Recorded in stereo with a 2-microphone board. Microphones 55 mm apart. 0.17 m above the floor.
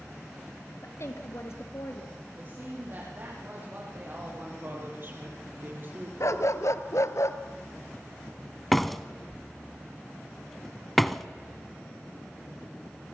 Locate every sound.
0.8 s a woman speaking: 55° left (ahead or behind), 3 m
2.4 s a man speaking: 35° right (ahead or behind), 7.5 m
4.6 s a woman speaking: 40° right (ahead or behind), 5.5 m
6.2 s a dog barking: 65° left (ahead or behind), 1.0 m
8.7 s a door slam: centre (ahead or behind), 0.9 m